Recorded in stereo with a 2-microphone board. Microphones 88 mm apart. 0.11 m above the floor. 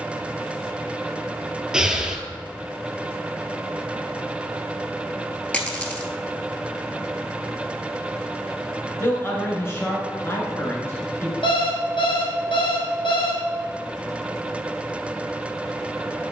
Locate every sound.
1.7 s breathing: 10° right (ahead or behind), 0.7 m
5.5 s a dropped coin: 15° left (ahead or behind), 0.9 m
9.0 s a man speaking: 30° left (ahead or behind), 1.8 m
11.4 s an alarm clock: 70° left (ahead or behind), 1.7 m